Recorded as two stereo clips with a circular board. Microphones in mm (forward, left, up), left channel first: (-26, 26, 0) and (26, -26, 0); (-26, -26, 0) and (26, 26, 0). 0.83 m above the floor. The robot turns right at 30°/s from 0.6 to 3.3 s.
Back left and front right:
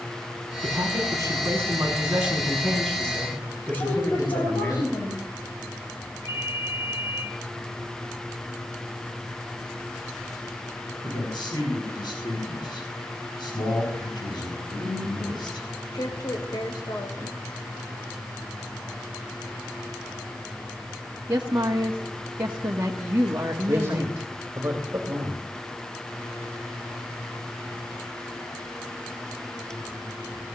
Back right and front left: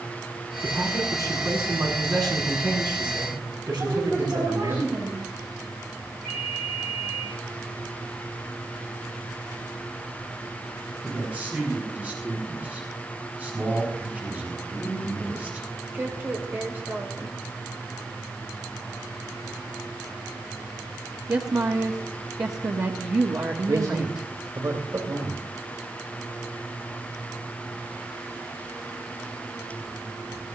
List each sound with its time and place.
0.6 s a man speaking: 15° right, 6 m; by 4.8 s 65° left, 6 m
3.8 s a woman speaking: 100° left, 4.5 m
6.2 s a ringtone: 140° left, 4 m
11.0 s a man speaking: 115° left, 6.5 m
15.9 s a woman speaking: 110° left, 3.5 m
21.3 s a woman speaking: 10° left, 1.2 m
23.7 s a man speaking: 10° left, 2.5 m